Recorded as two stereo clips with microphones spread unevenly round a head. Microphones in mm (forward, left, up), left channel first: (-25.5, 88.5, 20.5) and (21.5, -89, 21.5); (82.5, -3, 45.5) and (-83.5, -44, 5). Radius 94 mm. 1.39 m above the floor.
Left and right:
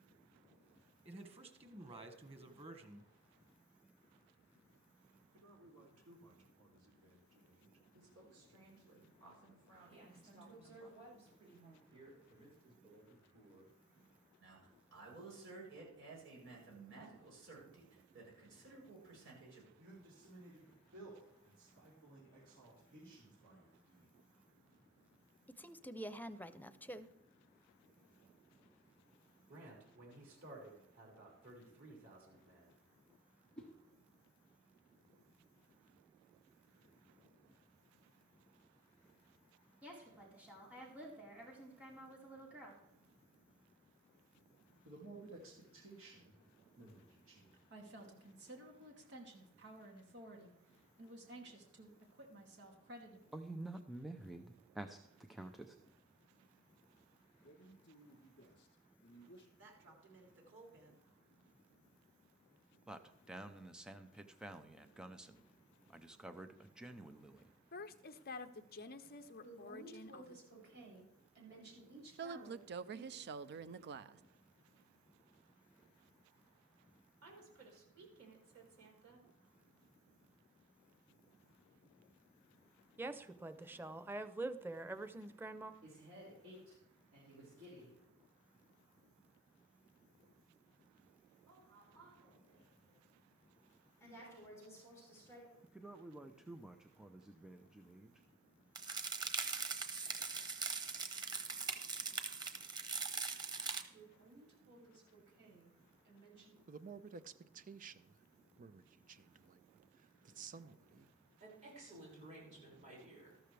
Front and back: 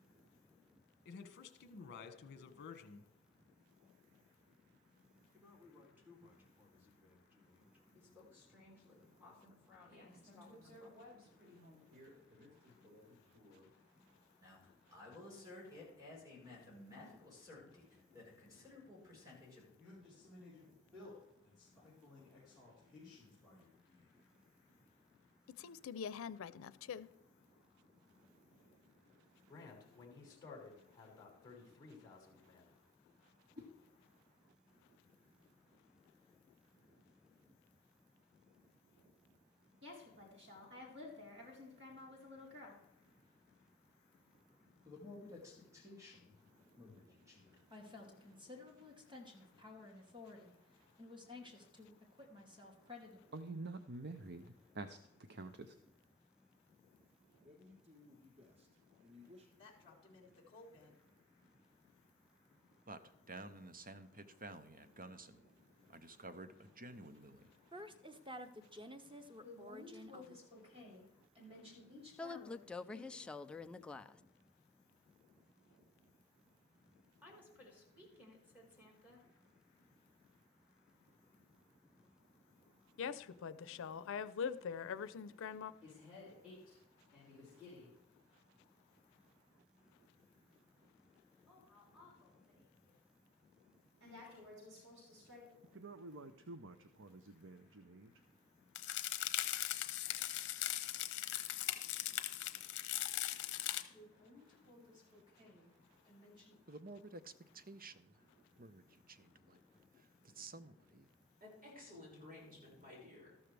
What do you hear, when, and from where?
1.1 s a man speaking: 15° right, 1.7 m
5.2 s a man speaking: 85° right, 3.5 m
7.9 s a woman speaking: 85° right, 3.5 m
9.9 s a woman speaking: 135° right, 7.5 m
11.9 s a man speaking: 135° right, 7.5 m
14.4 s a man speaking: 95° right, 8 m
19.8 s a man speaking: 80° right, 4.5 m
25.5 s a woman speaking: 25° left, 0.6 m
29.5 s a man speaking: 55° right, 5.5 m
33.6 s a whoosh: 170° right, 4 m
39.8 s a woman speaking: 160° right, 4.5 m
44.9 s a man speaking: 95° right, 2.5 m
47.7 s a woman speaking: 105° right, 2.5 m
53.3 s a man speaking: 165° right, 0.6 m
57.4 s a man speaking: 140° left, 3.5 m
59.6 s a man speaking: 45° right, 3.5 m
62.9 s a man speaking: 160° right, 0.8 m
67.7 s a woman speaking: 140° left, 0.8 m
69.4 s a woman speaking: 110° right, 7.5 m
72.2 s a woman speaking: 80° right, 0.6 m
77.2 s a woman speaking: 85° right, 4.5 m
83.0 s a woman speaking: 5° left, 0.7 m
85.8 s a man speaking: 80° right, 5.5 m
91.5 s a woman speaking: 80° right, 7 m
94.0 s a woman speaking: straight behind, 5.5 m
95.6 s a man speaking: 160° right, 0.6 m
98.8 s a crack: 5° right, 1.0 m
103.9 s a woman speaking: 105° right, 8.5 m
106.7 s a man speaking: 125° right, 0.6 m
111.4 s a woman speaking: 125° right, 6 m